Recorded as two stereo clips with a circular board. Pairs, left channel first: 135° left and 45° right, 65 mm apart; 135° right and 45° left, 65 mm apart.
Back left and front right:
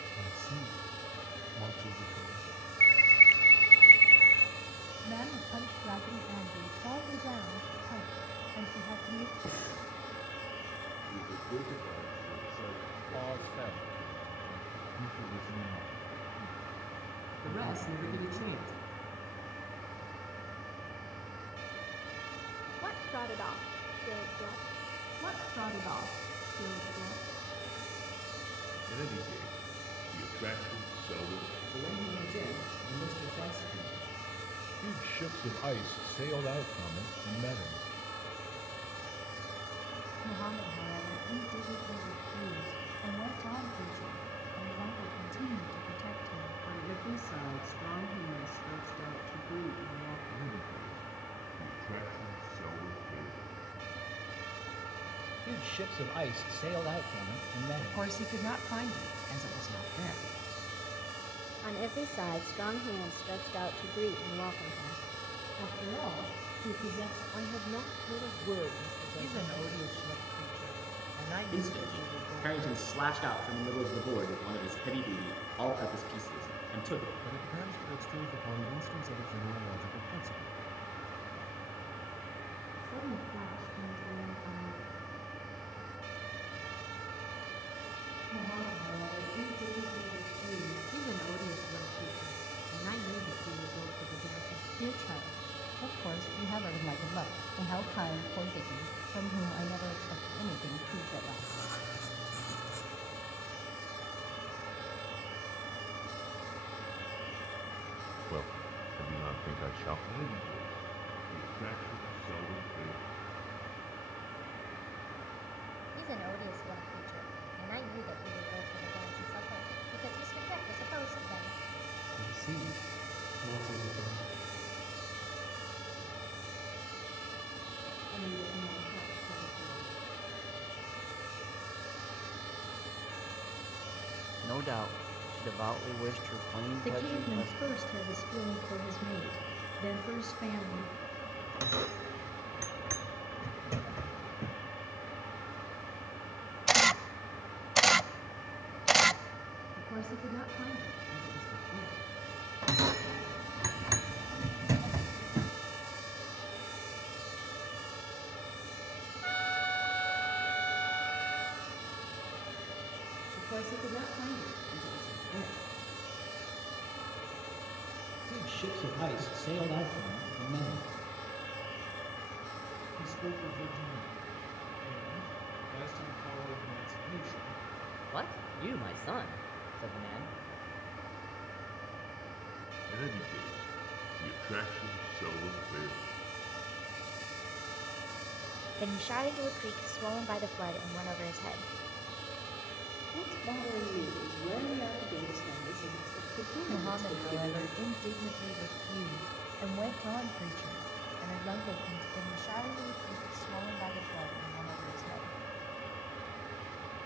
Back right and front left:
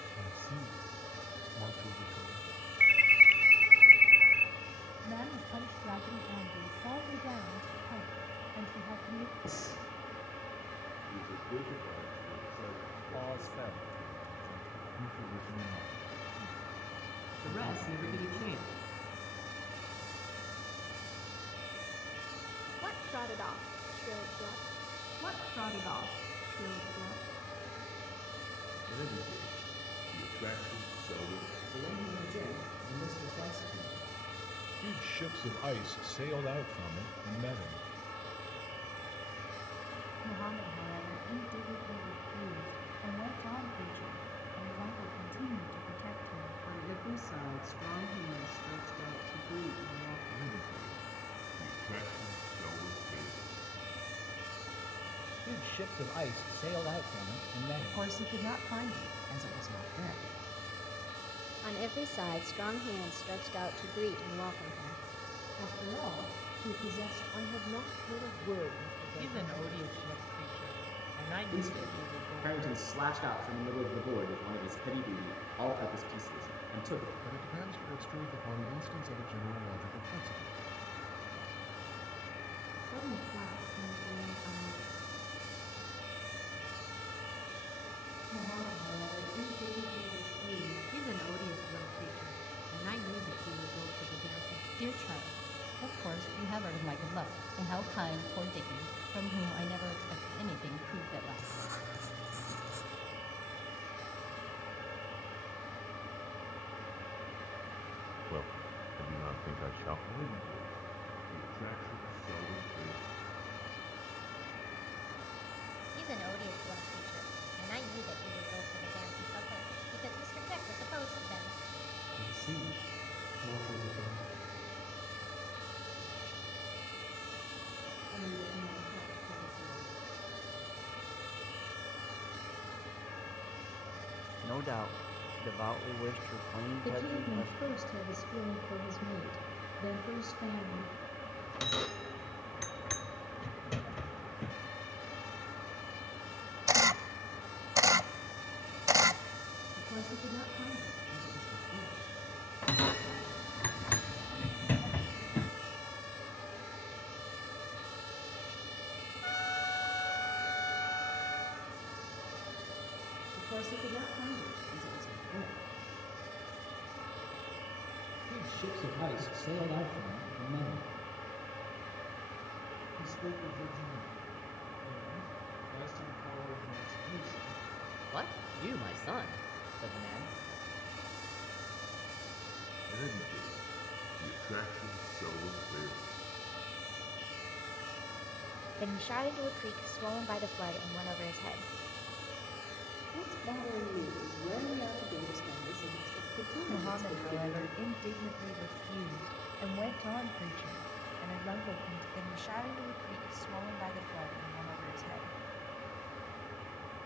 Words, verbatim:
Ainsi, more physical. Men punched Raggedy Andy solidly down with a punch, and he had to make two. With a greater punch, the decided Paws fell. Goofy was mean. The rest never did a chant. What trotted off? Shrilled Gluck. What trotted off? Shrilled Gluck. In any case, the attraction seldom. So when he went in, and Mistress Ice came in. Huge ships of ice sailed out from it and met him. Muhammad, however, indignantly refused and went on preaching, and his uncle continued to protect him. On every side, strong hands stretched out to greet and welcome. In any case, the attraction seldom failed. Huge ships of ice sailed out from it and met him. Of course, he could not find it, as it was not there. On every side, strong hands stretched out to greet and welcome her. After all, he possessed... I have not heard a word, Mister Baker. He's an odious-looking creature, and I knew that he would go... Carrington flashed out from the middle of the board with one of his heavy-duty, all-purpose pieces, and took it. But it depends for its truth upon an instance of a general logical principle. A sudden flash from the glowing eye. Muhammad, however, indignantly refused. He's an odious little creature, and I knew that he would go for the dances. Dear child, of course you have heard of my good luck, and how kind poor Dicky, from whom I never expected anything, proved at last. Well, I do not think I shall. In any case, the attraction seldom fails. He's an odious little creature, and I knew that he would go for the dance and supper, because Mister Peck was supposed to send. I see. More physical. And we look now much physical. No doubt, she devoutly wished her plain, the pudgy caveman husband. First had this feeling for his mate, then for his family. Of course, he could not find it, as it was not there. Of course, he could not find it, as it was not there. Huge ships of ice sailed out from it and met him. He spoke of Virginia, and, as to the power of emancipation... What? You, my son? Said the man. In any case, the attraction seldom fails. Then he shot into a creek swollen by the flood and went over his head. What's bothering you is where we are to go to spend this unexpected time. Muhammad, however, indignantly refused and went on preaching, and his uncle continued. Then he shot into a creek swollen by the flood and went over his head.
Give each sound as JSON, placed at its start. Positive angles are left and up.
{"t": 0.2, "sound": "a man speaking", "azimuth_deg": 0, "distance_m": 2.5}
{"t": 2.8, "sound": "an alarm", "azimuth_deg": 115, "distance_m": 1.1}
{"t": 5.0, "sound": "a woman speaking", "azimuth_deg": 5, "distance_m": 1.6}
{"t": 9.4, "sound": "breathing", "azimuth_deg": -160, "distance_m": 3.5}
{"t": 11.1, "sound": "a man speaking", "azimuth_deg": 165, "distance_m": 6.0}
{"t": 12.9, "sound": "a man speaking", "azimuth_deg": -170, "distance_m": 1.7}
{"t": 15.0, "sound": "a man speaking", "azimuth_deg": 115, "distance_m": 3.0}
{"t": 17.4, "sound": "a man speaking", "azimuth_deg": -80, "distance_m": 4.0}
{"t": 22.8, "sound": "a woman speaking", "azimuth_deg": 125, "distance_m": 1.2}
{"t": 25.2, "sound": "a woman speaking", "azimuth_deg": -65, "distance_m": 2.5}
{"t": 28.9, "sound": "a man speaking", "azimuth_deg": -110, "distance_m": 5.0}
{"t": 31.7, "sound": "a man speaking", "azimuth_deg": 5, "distance_m": 7.5}
{"t": 34.8, "sound": "a man speaking", "azimuth_deg": 110, "distance_m": 1.2}
{"t": 40.2, "sound": "a woman speaking", "azimuth_deg": 170, "distance_m": 3.0}
{"t": 46.6, "sound": "a woman speaking", "azimuth_deg": -175, "distance_m": 3.5}
{"t": 50.3, "sound": "a man speaking", "azimuth_deg": -25, "distance_m": 3.0}
{"t": 55.5, "sound": "a man speaking", "azimuth_deg": -105, "distance_m": 1.6}
{"t": 57.8, "sound": "a woman speaking", "azimuth_deg": 55, "distance_m": 2.5}
{"t": 61.6, "sound": "a woman speaking", "azimuth_deg": 150, "distance_m": 1.0}
{"t": 65.6, "sound": "a woman speaking", "azimuth_deg": -155, "distance_m": 8.0}
{"t": 67.3, "sound": "a woman speaking", "azimuth_deg": -150, "distance_m": 1.1}
{"t": 69.2, "sound": "a woman speaking", "azimuth_deg": -20, "distance_m": 2.0}
{"t": 71.5, "sound": "a man speaking", "azimuth_deg": 55, "distance_m": 4.0}
{"t": 77.2, "sound": "a man speaking", "azimuth_deg": -20, "distance_m": 1.4}
{"t": 82.8, "sound": "a woman speaking", "azimuth_deg": -55, "distance_m": 4.0}
{"t": 88.3, "sound": "a woman speaking", "azimuth_deg": -80, "distance_m": 9.5}
{"t": 90.9, "sound": "a woman speaking", "azimuth_deg": 165, "distance_m": 2.5}
{"t": 94.8, "sound": "a woman speaking", "azimuth_deg": 135, "distance_m": 1.9}
{"t": 101.4, "sound": "writing", "azimuth_deg": 90, "distance_m": 4.5}
{"t": 108.3, "sound": "a man speaking", "azimuth_deg": 20, "distance_m": 1.1}
{"t": 110.1, "sound": "a man speaking", "azimuth_deg": -155, "distance_m": 2.5}
{"t": 116.0, "sound": "a woman speaking", "azimuth_deg": -50, "distance_m": 2.0}
{"t": 122.2, "sound": "a man speaking", "azimuth_deg": -55, "distance_m": 8.0}
{"t": 128.1, "sound": "a woman speaking", "azimuth_deg": 30, "distance_m": 9.0}
{"t": 134.4, "sound": "a man speaking", "azimuth_deg": -125, "distance_m": 0.9}
{"t": 136.8, "sound": "a woman speaking", "azimuth_deg": -140, "distance_m": 5.0}
{"t": 141.4, "sound": "a bell", "azimuth_deg": -50, "distance_m": 0.7}
{"t": 146.7, "sound": "a camera shutter", "azimuth_deg": 50, "distance_m": 0.6}
{"t": 149.8, "sound": "a woman speaking", "azimuth_deg": 60, "distance_m": 4.0}
{"t": 152.6, "sound": "a bell", "azimuth_deg": -75, "distance_m": 1.0}
{"t": 159.2, "sound": "a trumpet", "azimuth_deg": -160, "distance_m": 1.4}
{"t": 163.4, "sound": "a woman speaking", "azimuth_deg": 75, "distance_m": 6.5}
{"t": 168.3, "sound": "a man speaking", "azimuth_deg": 45, "distance_m": 10.0}
{"t": 173.0, "sound": "a man speaking", "azimuth_deg": -130, "distance_m": 5.5}
{"t": 178.1, "sound": "a man speaking", "azimuth_deg": 100, "distance_m": 1.1}
{"t": 182.9, "sound": "a man speaking", "azimuth_deg": -115, "distance_m": 3.0}
{"t": 188.8, "sound": "a woman speaking", "azimuth_deg": -95, "distance_m": 1.0}
{"t": 193.1, "sound": "a woman speaking", "azimuth_deg": -175, "distance_m": 7.5}
{"t": 196.7, "sound": "a woman speaking", "azimuth_deg": -80, "distance_m": 1.8}
{"t": 202.2, "sound": "a woman speaking", "azimuth_deg": 135, "distance_m": 2.5}